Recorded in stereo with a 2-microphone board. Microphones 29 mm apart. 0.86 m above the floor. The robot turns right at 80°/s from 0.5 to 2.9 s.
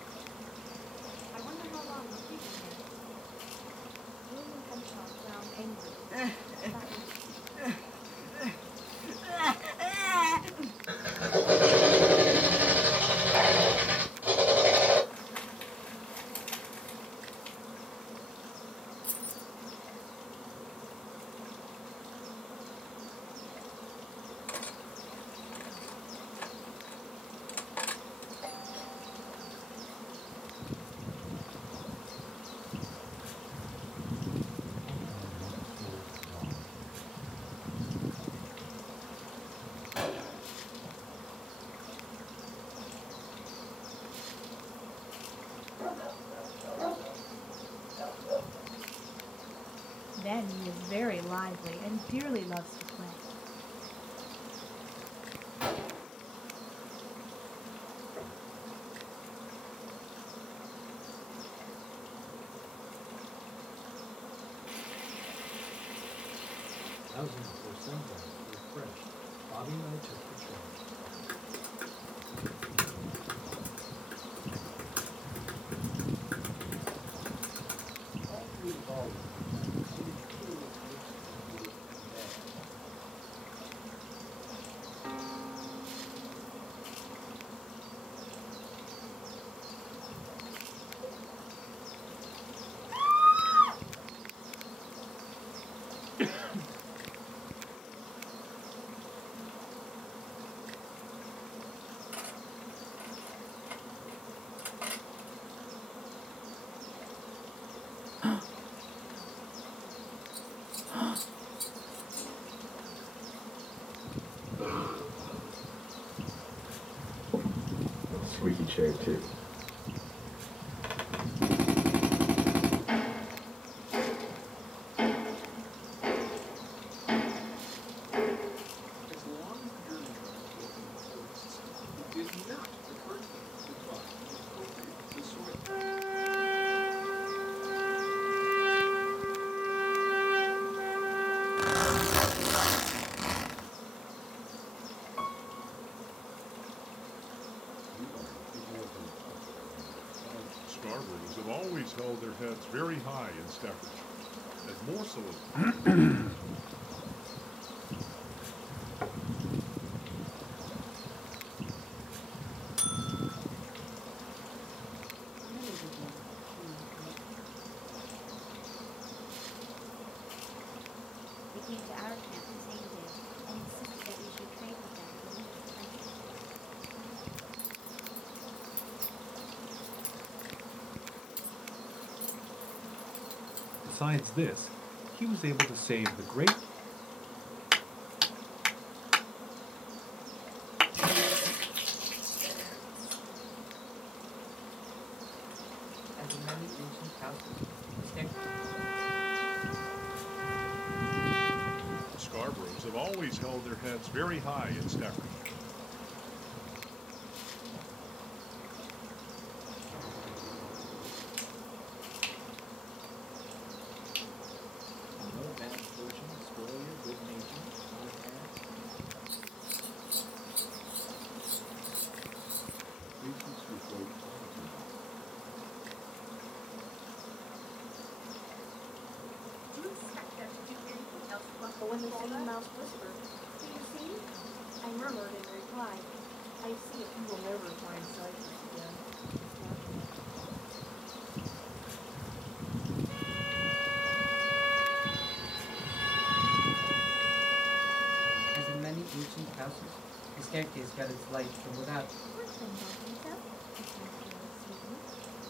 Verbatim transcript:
I wonder how long we'll keep it here. William Henshaw frowned angrily. Then he is very lively and dearly loves to play. Thousands were sunburned, refreshed. Bobby and I took the train. All three volumes. Squeaky chair too. Scarberries have always held their heads very high in Staffordshire, as more so as They came to our camp the same day and insisted that we should trade with them for the winter country. Besides this, he was able to save the great as many ancient houses. The Scarboroughs have always held their heads very high in Staffordshire. But when the singing mouse whispered, "Do you see?" I murmured in reply, "I see if you will never find Cyprus again." As in many ancient houses, the staircase got its light from without.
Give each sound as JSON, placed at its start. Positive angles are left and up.
{"t": 1.3, "sound": "a woman speaking", "azimuth_deg": 0, "distance_m": 1.9}
{"t": 4.3, "sound": "a woman speaking", "side_deg": -30, "distance_m": 0.8}
{"t": 6.1, "sound": "crying", "side_deg": -30, "distance_m": 0.6}
{"t": 10.9, "sound": "a drill", "side_deg": -85, "distance_m": 3.5}
{"t": 15.1, "sound": "crumpling", "side_deg": 55, "distance_m": 2.5}
{"t": 19.0, "sound": "keys jangling", "side_deg": 70, "distance_m": 0.7}
{"t": 24.5, "sound": "cutlery clinking", "side_deg": 75, "distance_m": 0.7}
{"t": 28.4, "sound": "a doorbell", "side_deg": -60, "distance_m": 3.0}
{"t": 34.9, "sound": "a man speaking", "side_deg": -70, "distance_m": 3.5}
{"t": 40.0, "sound": "a gunshot", "side_deg": -15, "distance_m": 0.9}
{"t": 45.8, "sound": "a dog barking", "side_deg": -45, "distance_m": 3.5}
{"t": 50.2, "sound": "a woman speaking", "side_deg": 40, "distance_m": 0.8}
{"t": 55.6, "sound": "a gunshot", "side_deg": -45, "distance_m": 1.8}
{"t": 58.2, "sound": "knocking", "side_deg": -35, "distance_m": 2.0}
{"t": 64.7, "sound": "frying", "side_deg": -40, "distance_m": 1.1}
{"t": 67.1, "sound": "a man speaking", "side_deg": -40, "distance_m": 2.5}
{"t": 71.3, "sound": "typing on a keyboard", "side_deg": -60, "distance_m": 1.7}
{"t": 78.3, "sound": "a man speaking", "side_deg": -40, "distance_m": 2.5}
{"t": 85.0, "sound": "a piano", "side_deg": -75, "distance_m": 0.7}
{"t": 91.0, "sound": "a cowbell", "side_deg": -50, "distance_m": 3.0}
{"t": 92.9, "sound": "a scream", "side_deg": -60, "distance_m": 1.8}
{"t": 96.2, "sound": "a cough", "side_deg": -40, "distance_m": 0.5}
{"t": 102.1, "sound": "cutlery clinking", "side_deg": -75, "distance_m": 3.0}
{"t": 108.2, "sound": "a gasp", "side_deg": -55, "distance_m": 0.6}
{"t": 110.3, "sound": "scissors", "side_deg": -5, "distance_m": 1.9}
{"t": 112.1, "sound": "a clunk", "side_deg": 70, "distance_m": 2.0}
{"t": 114.5, "sound": "a cough", "side_deg": -70, "distance_m": 2.0}
{"t": 117.3, "sound": "a squeak", "side_deg": -65, "distance_m": 1.9}
{"t": 121.4, "sound": "a drill", "side_deg": -80, "distance_m": 1.4}
{"t": 122.9, "sound": "ticking", "side_deg": 40, "distance_m": 0.7}
{"t": 129.1, "sound": "a man speaking", "side_deg": -10, "distance_m": 1.8}
{"t": 135.7, "sound": "a trumpet", "side_deg": -80, "distance_m": 3.0}
{"t": 141.6, "sound": "a zipper", "side_deg": 10, "distance_m": 0.7}
{"t": 145.2, "sound": "a piano", "side_deg": 25, "distance_m": 1.3}
{"t": 147.9, "sound": "a man speaking", "side_deg": -75, "distance_m": 3.0}
{"t": 150.7, "sound": "a man speaking", "side_deg": -25, "distance_m": 0.5}
{"t": 155.6, "sound": "throat clearing", "side_deg": 80, "distance_m": 0.6}
{"t": 159.0, "sound": "knocking", "side_deg": -25, "distance_m": 1.1}
{"t": 162.8, "sound": "a buzzer", "side_deg": -20, "distance_m": 0.8}
{"t": 165.4, "sound": "a woman speaking", "side_deg": -40, "distance_m": 3.5}
{"t": 171.5, "sound": "a woman speaking", "side_deg": 45, "distance_m": 1.1}
{"t": 177.3, "sound": "keys jangling", "side_deg": -40, "distance_m": 3.0}
{"t": 183.9, "sound": "a man speaking", "side_deg": -60, "distance_m": 0.6}
{"t": 185.6, "sound": "a clap", "side_deg": -25, "distance_m": 1.5}
{"t": 190.9, "sound": "a crack", "side_deg": -65, "distance_m": 1.9}
{"t": 192.9, "sound": "a pop", "side_deg": -60, "distance_m": 3.0}
{"t": 196.2, "sound": "a man speaking", "side_deg": -55, "distance_m": 3.5}
{"t": 198.3, "sound": "a trumpet", "side_deg": 15, "distance_m": 0.7}
{"t": 202.2, "sound": "a man speaking", "side_deg": -15, "distance_m": 0.6}
{"t": 205.4, "sound": "a finger snap", "side_deg": -50, "distance_m": 3.0}
{"t": 209.9, "sound": "an explosion", "side_deg": -70, "distance_m": 2.5}
{"t": 211.4, "sound": "a finger snap", "side_deg": -70, "distance_m": 1.3}
{"t": 215.2, "sound": "a man speaking", "side_deg": -25, "distance_m": 1.0}
{"t": 219.3, "sound": "scissors", "side_deg": -70, "distance_m": 1.9}
{"t": 223.2, "sound": "a man speaking", "side_deg": 15, "distance_m": 0.8}
{"t": 229.6, "sound": "a woman speaking", "side_deg": -75, "distance_m": 3.5}
{"t": 231.8, "sound": "a woman speaking", "side_deg": 50, "distance_m": 1.9}
{"t": 237.2, "sound": "a woman speaking", "side_deg": -40, "distance_m": 1.2}
{"t": 243.1, "sound": "a violin", "side_deg": -65, "distance_m": 1.7}
{"t": 248.5, "sound": "a man speaking", "side_deg": -30, "distance_m": 3.0}
{"t": 252.4, "sound": "a woman speaking", "side_deg": 30, "distance_m": 0.6}